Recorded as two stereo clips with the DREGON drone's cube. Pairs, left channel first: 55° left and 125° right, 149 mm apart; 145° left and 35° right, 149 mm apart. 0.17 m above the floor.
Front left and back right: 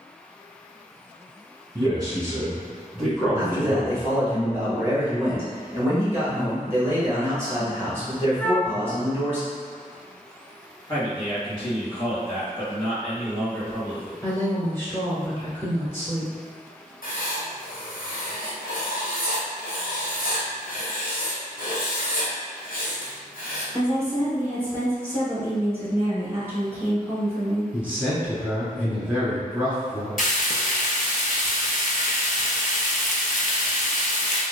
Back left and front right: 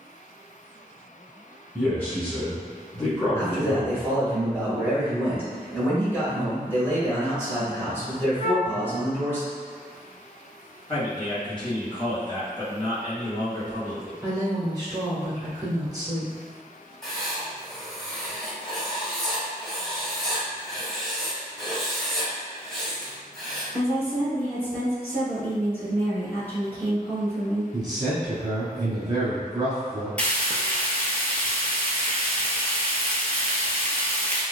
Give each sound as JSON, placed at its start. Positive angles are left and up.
{"t": 1.8, "sound": "a man speaking", "azimuth_deg": -150, "distance_m": 1.5}
{"t": 3.4, "sound": "a man speaking", "azimuth_deg": -170, "distance_m": 1.4}
{"t": 8.4, "sound": "a flute", "azimuth_deg": 130, "distance_m": 0.7}
{"t": 10.9, "sound": "a man speaking", "azimuth_deg": 105, "distance_m": 1.8}
{"t": 14.2, "sound": "a woman speaking", "azimuth_deg": 0, "distance_m": 1.2}
{"t": 17.0, "sound": "writing", "azimuth_deg": 60, "distance_m": 1.3}
{"t": 23.7, "sound": "a woman speaking", "azimuth_deg": -165, "distance_m": 1.1}
{"t": 27.7, "sound": "a man speaking", "azimuth_deg": -55, "distance_m": 1.2}
{"t": 30.2, "sound": "frying", "azimuth_deg": 65, "distance_m": 0.7}